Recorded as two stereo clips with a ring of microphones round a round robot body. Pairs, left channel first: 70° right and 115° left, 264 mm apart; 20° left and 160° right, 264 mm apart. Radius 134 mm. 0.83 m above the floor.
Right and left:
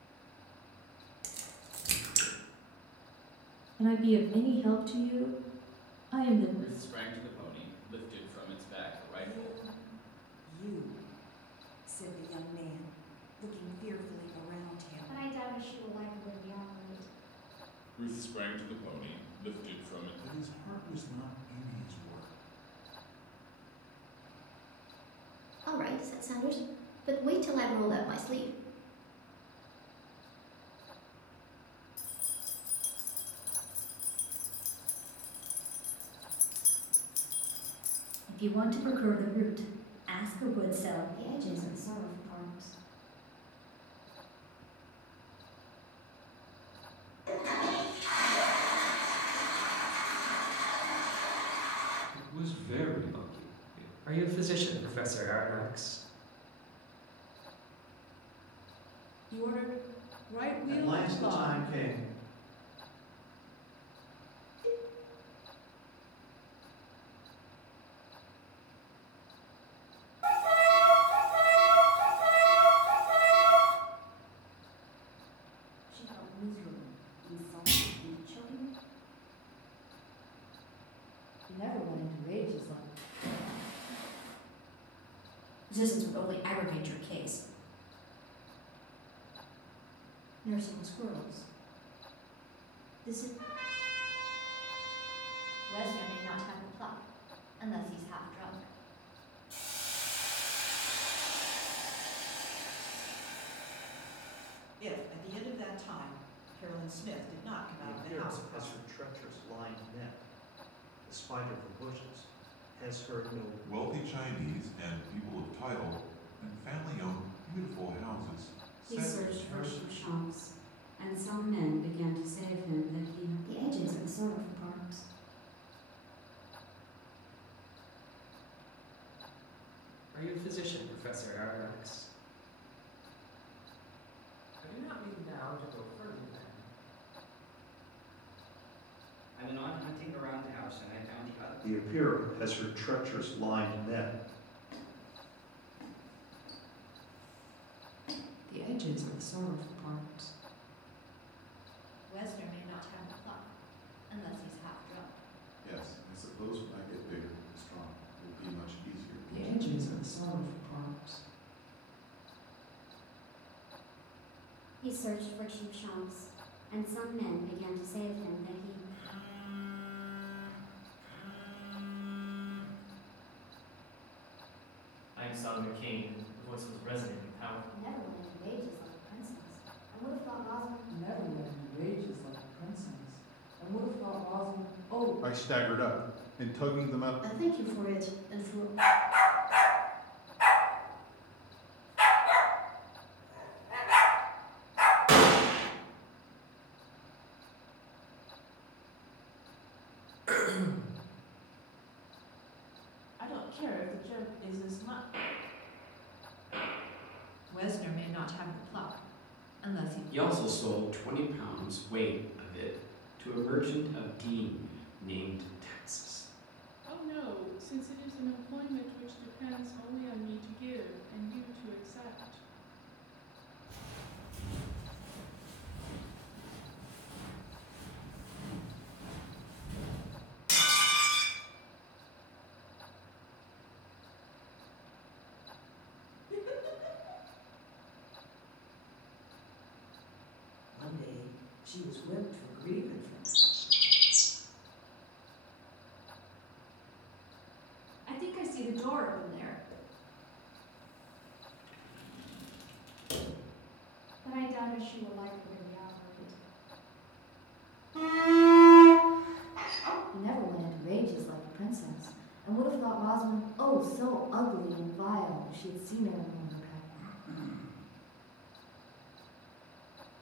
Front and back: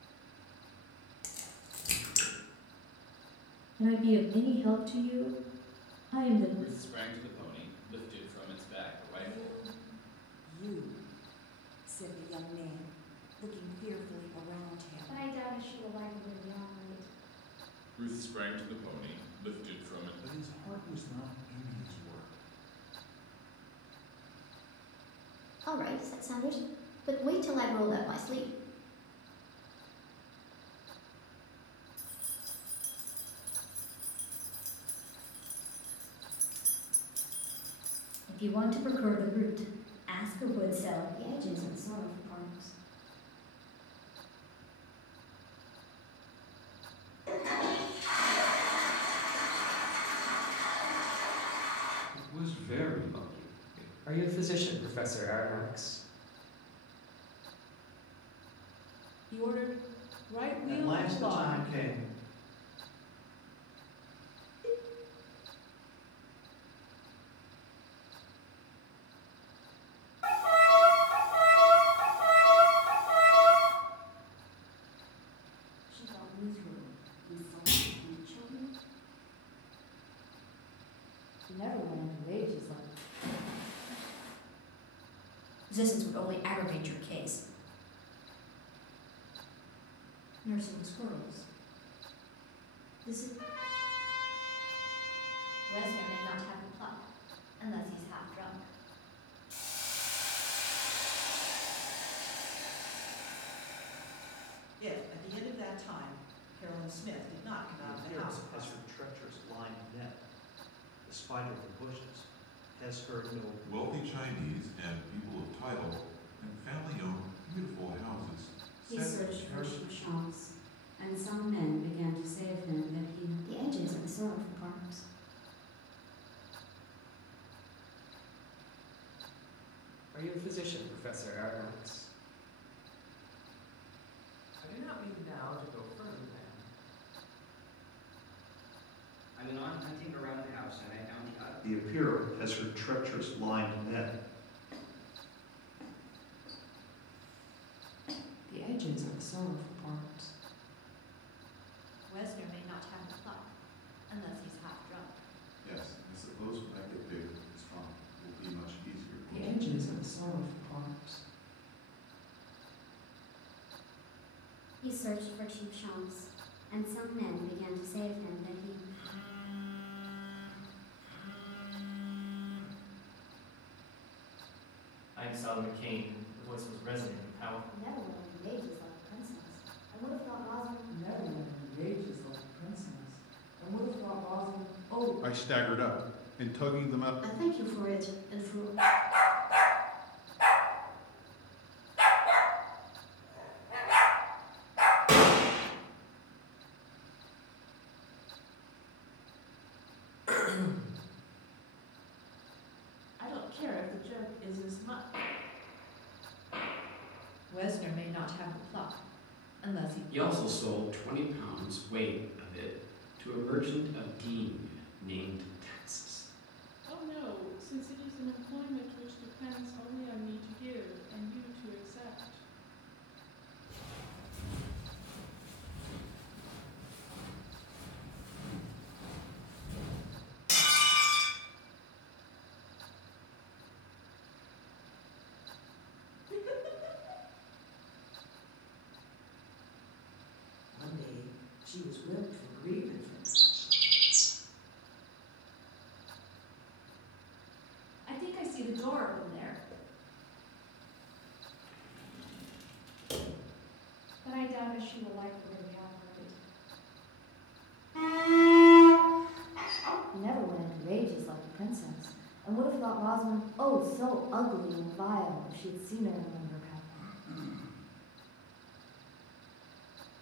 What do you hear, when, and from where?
1.2 s a crack: 75° left, 0.5 m
3.8 s a woman speaking: straight behind, 1.1 m
6.6 s a man speaking: 10° left, 0.9 m
9.2 s a woman speaking: 35° right, 0.6 m
15.1 s a woman speaking: 30° right, 1.7 m
18.0 s a man speaking: 125° right, 0.6 m
20.2 s a man speaking: 60° right, 1.0 m
25.7 s a woman speaking: 90° left, 0.7 m
32.0 s keys jangling: 70° right, 0.5 m
38.3 s a woman speaking: 85° left, 1.2 m
41.1 s a woman speaking: 50° right, 1.6 m
47.3 s a toilet flushing: 40° right, 1.5 m
52.1 s a man speaking: 100° left, 0.9 m
54.1 s a man speaking: 95° left, 0.8 m
59.3 s a woman speaking: 35° right, 0.6 m
60.7 s a man speaking: 10° left, 1.8 m
64.6 s a cowbell: 40° right, 1.0 m
70.2 s a violin: 40° left, 1.0 m
75.9 s a woman speaking: 30° left, 1.5 m
77.7 s a clunk: 55° left, 1.9 m
81.5 s a woman speaking: 25° right, 0.6 m
83.0 s a splash: 15° right, 1.6 m
85.7 s a woman speaking: 5° left, 1.0 m
90.4 s a woman speaking: 85° left, 1.5 m
93.4 s a trumpet: 15° left, 1.3 m
95.7 s a woman speaking: 25° left, 1.5 m
99.5 s a hiss: 5° left, 1.0 m
104.8 s a man speaking: 70° left, 1.0 m
107.8 s a man speaking: 35° left, 1.1 m
113.6 s a man speaking: 170° right, 0.9 m
118.9 s a woman speaking: 70° left, 2.0 m
123.5 s a woman speaking: 115° left, 0.9 m
130.1 s a man speaking: 55° right, 0.8 m
134.6 s a man speaking: 5° left, 0.8 m
139.4 s a man speaking: 60° left, 1.5 m
141.6 s a man speaking: 10° left, 1.4 m
144.7 s a squeak: 65° right, 0.8 m
148.5 s a woman speaking: 85° left, 0.9 m
152.1 s a woman speaking: 5° right, 0.9 m
155.6 s a man speaking: 5° right, 1.3 m
159.3 s a woman speaking: 5° left, 2.0 m
164.8 s a woman speaking: 10° right, 1.0 m
168.9 s a phone buzzing: straight ahead, 1.8 m
175.2 s a man speaking: 45° right, 1.7 m
177.7 s a woman speaking: 30° right, 1.6 m
180.9 s a woman speaking: 5° right, 1.3 m
185.2 s a man speaking: 5° left, 0.6 m
187.2 s a woman speaking: 35° left, 1.6 m
188.8 s a dog barking: 50° right, 1.0 m
195.1 s a gunshot: 145° left, 0.8 m
200.3 s throat clearing: 75° left, 0.7 m
203.2 s a woman speaking: 140° right, 0.8 m
205.1 s a gunshot: 80° left, 1.0 m
207.5 s a woman speaking: 40° right, 0.8 m
210.1 s a man speaking: 155° right, 1.0 m
216.9 s a woman speaking: 145° left, 0.5 m
223.7 s footsteps: 120° left, 1.0 m; by 230.3 s 10° right, 3 m
230.5 s dishes clattering: 45° right, 1.1 m
236.3 s a giggle: 25° right, 1.2 m
240.7 s a woman speaking: 20° right, 2.0 m
243.2 s a bird: 110° right, 0.5 m
248.1 s a woman speaking: 95° left, 1.3 m
249.7 s a drawer: 65° right, 0.5 m
254.2 s a woman speaking: 10° left, 1.3 m
257.9 s a shout: 35° left, 1.6 m
260.1 s a woman speaking: 80° right, 0.8 m
266.9 s throat clearing: 15° left, 1.3 m